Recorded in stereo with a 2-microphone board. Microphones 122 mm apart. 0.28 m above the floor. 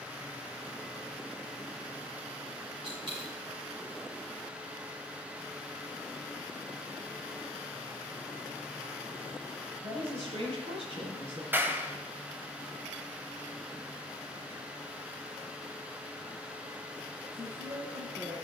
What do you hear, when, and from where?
2.8 s a dropped coin: 40° right (ahead or behind), 7.5 m
9.8 s a woman speaking: 60° right (ahead or behind), 7 m
11.5 s a clap: 15° right (ahead or behind), 1.3 m
17.3 s a woman speaking: 75° right (ahead or behind), 4 m